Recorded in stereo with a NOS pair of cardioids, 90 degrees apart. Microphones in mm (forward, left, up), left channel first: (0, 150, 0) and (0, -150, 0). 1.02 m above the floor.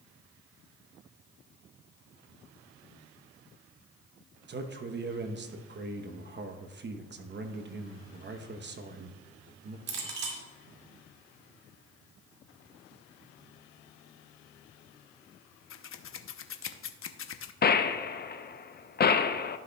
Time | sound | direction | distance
4.5 | a man speaking | 35° right | 1.0 m
9.9 | a clink | 60° right | 2.5 m
15.7 | scissors | 45° left | 0.8 m
17.6 | a gunshot | 35° left | 0.7 m